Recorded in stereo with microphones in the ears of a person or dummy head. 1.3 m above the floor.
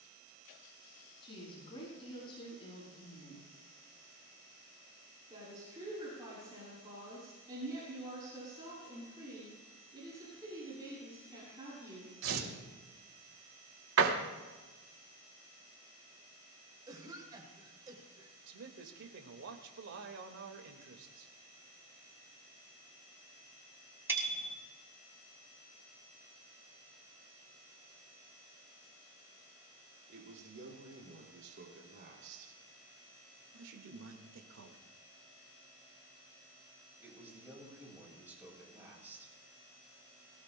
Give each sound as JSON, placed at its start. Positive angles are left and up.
{"t": 1.2, "sound": "a woman speaking", "side_deg": 25, "distance_m": 7.0}
{"t": 5.3, "sound": "a woman speaking", "side_deg": -25, "distance_m": 7.5}
{"t": 12.2, "sound": "tearing paper", "side_deg": -75, "distance_m": 2.5}
{"t": 14.0, "sound": "a door slam", "side_deg": -85, "distance_m": 2.5}
{"t": 16.9, "sound": "a cough", "side_deg": -25, "distance_m": 2.5}
{"t": 18.5, "sound": "a man speaking", "side_deg": -60, "distance_m": 1.8}
{"t": 24.1, "sound": "a bicycle bell", "side_deg": -10, "distance_m": 4.0}
{"t": 30.1, "sound": "a man speaking", "side_deg": -55, "distance_m": 2.5}
{"t": 33.5, "sound": "a man speaking", "side_deg": -75, "distance_m": 1.7}
{"t": 37.0, "sound": "a man speaking", "side_deg": -10, "distance_m": 7.0}